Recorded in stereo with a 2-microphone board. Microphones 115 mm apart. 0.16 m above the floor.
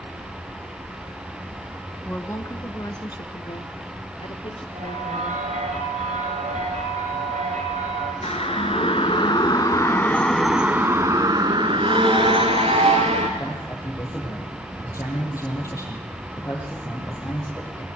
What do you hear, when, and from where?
2.0 s a woman speaking: 15° left (ahead or behind), 1.1 m; by 5.8 s 55° left (ahead or behind), 4 m
4.8 s a bell: 75° right (ahead or behind), 10 m
8.2 s a siren: 60° left (ahead or behind), 3 m; by 13.3 s 60° right (ahead or behind), 4 m
13.4 s a man speaking: 25° left (ahead or behind), 6 m